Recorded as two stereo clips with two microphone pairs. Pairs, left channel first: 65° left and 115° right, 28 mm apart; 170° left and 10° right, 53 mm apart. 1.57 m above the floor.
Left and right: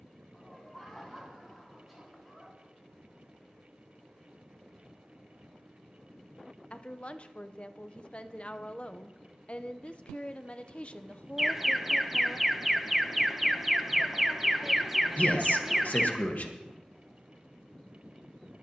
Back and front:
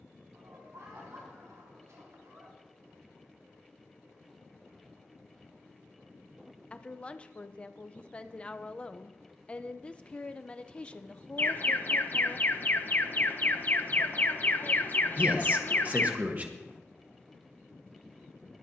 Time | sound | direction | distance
0.3 | laughter | 10° right | 4 m
6.7 | a woman speaking | 105° left | 0.7 m
11.4 | an alarm | 170° left | 0.7 m
15.2 | a man speaking | 50° left | 1.4 m